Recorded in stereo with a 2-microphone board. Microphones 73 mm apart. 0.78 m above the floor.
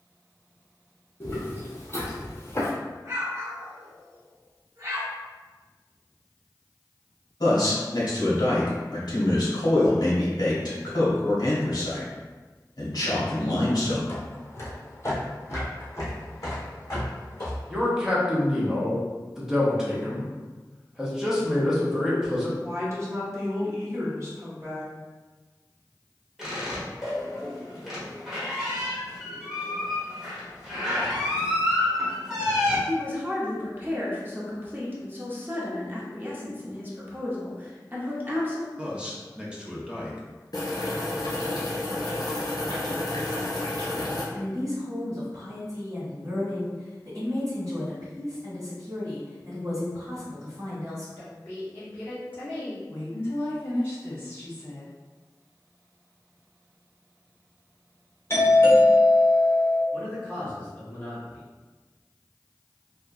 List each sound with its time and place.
1.2 s footsteps: 35° left (ahead or behind), 1.7 m
3.0 s an explosion: 40° right (ahead or behind), 0.9 m
7.4 s a man speaking: 60° left (ahead or behind), 1.4 m
14.1 s footsteps: 30° left (ahead or behind), 0.8 m; by 17.7 s 40° left (ahead or behind), 2.5 m
17.7 s a man speaking: 10° right (ahead or behind), 0.9 m
22.6 s a woman speaking: 40° right (ahead or behind), 1.0 m
26.4 s a squeak: 5° right (ahead or behind), 1.3 m
32.9 s a woman speaking: 30° right (ahead or behind), 0.8 m
38.8 s a man speaking: 15° right (ahead or behind), 0.7 m
40.5 s boiling: 70° left (ahead or behind), 1.8 m
44.3 s a woman speaking: 60° right (ahead or behind), 1.4 m
51.2 s a woman speaking: 25° left (ahead or behind), 2.0 m
52.9 s a woman speaking: 25° left (ahead or behind), 1.9 m
58.3 s a doorbell: 35° left (ahead or behind), 1.2 m
59.9 s a man speaking: 20° left (ahead or behind), 1.6 m